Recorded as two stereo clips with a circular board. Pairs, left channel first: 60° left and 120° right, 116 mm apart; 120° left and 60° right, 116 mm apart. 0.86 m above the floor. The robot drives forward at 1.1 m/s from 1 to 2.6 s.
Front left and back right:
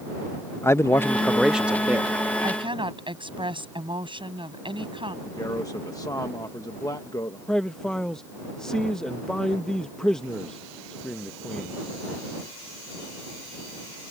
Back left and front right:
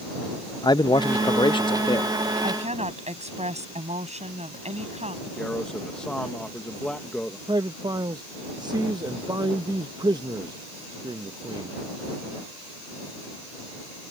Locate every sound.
0.6 s a man speaking: 115° left; by 2.2 s 170° left
2.4 s a woman speaking: 75° right; by 5.2 s 80° right
5.2 s a man speaking: 40° left
7.5 s a man speaking: 25° right